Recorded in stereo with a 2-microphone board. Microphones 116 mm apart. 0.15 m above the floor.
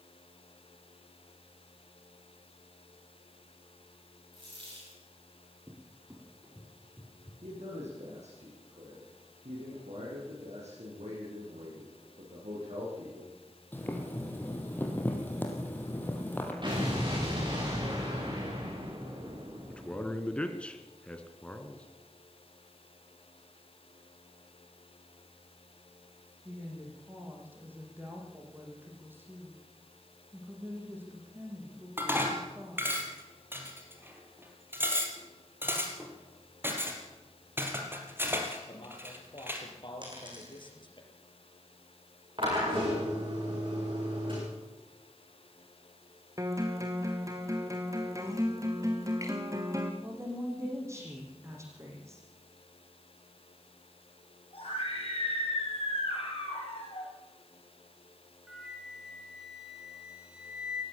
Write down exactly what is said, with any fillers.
He done his best, he declared. He's inquired the best and waited and waited, but the hotel people. What's watering the ditch? Asked Quarles. The Indian paused as if doubtful whether to proceed, and permitted his companion to look at his thoughts. The market clock had followed from the distance back. Well, then why didn't she? Asked Grace.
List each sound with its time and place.
4.3 s a dropped coin: 50° right (ahead or behind), 9 m
5.7 s a cupboard door: 20° right (ahead or behind), 4.5 m
7.4 s a man speaking: 75° right (ahead or behind), 8 m
13.7 s boiling: 15° left (ahead or behind), 3.5 m
16.6 s an explosion: 45° right (ahead or behind), 6.5 m
19.7 s a man speaking: 10° left (ahead or behind), 2 m
26.4 s a woman speaking: 20° right (ahead or behind), 7.5 m
32.0 s dishes clattering: 20° right (ahead or behind), 3 m
38.7 s a man speaking: 45° left (ahead or behind), 4.5 m
40.0 s a dropped coin: 40° right (ahead or behind), 5.5 m
42.4 s a drill: 50° right (ahead or behind), 8.5 m
46.4 s a guitar: 30° right (ahead or behind), 2.5 m
50.0 s a woman speaking: 25° right (ahead or behind), 7.5 m
54.5 s a scream: 55° left (ahead or behind), 3 m
58.5 s a flute: 5° right (ahead or behind), 2.5 m